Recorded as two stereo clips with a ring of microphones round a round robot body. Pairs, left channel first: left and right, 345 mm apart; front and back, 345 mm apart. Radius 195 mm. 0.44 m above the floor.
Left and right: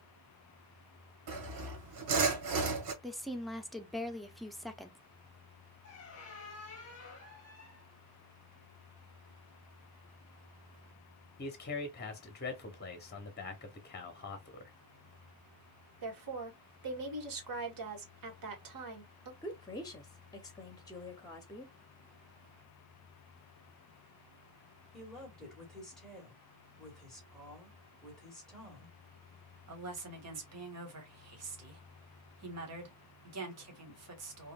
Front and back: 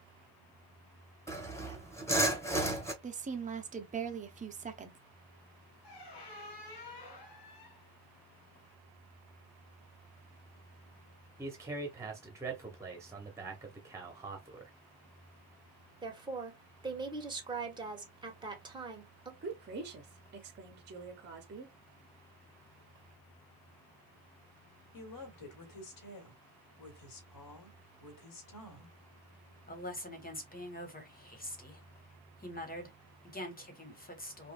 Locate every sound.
1.3 s sawing: 80° right, 1.5 m
3.0 s a woman speaking: straight behind, 0.7 m
5.8 s a squeak: 35° left, 2.5 m
11.4 s a man speaking: 105° left, 1.0 m
16.0 s a woman speaking: 105° right, 1.6 m
19.4 s a woman speaking: 160° left, 0.9 m
24.9 s a woman speaking: straight ahead, 2 m
29.7 s a woman speaking: 60° right, 1.6 m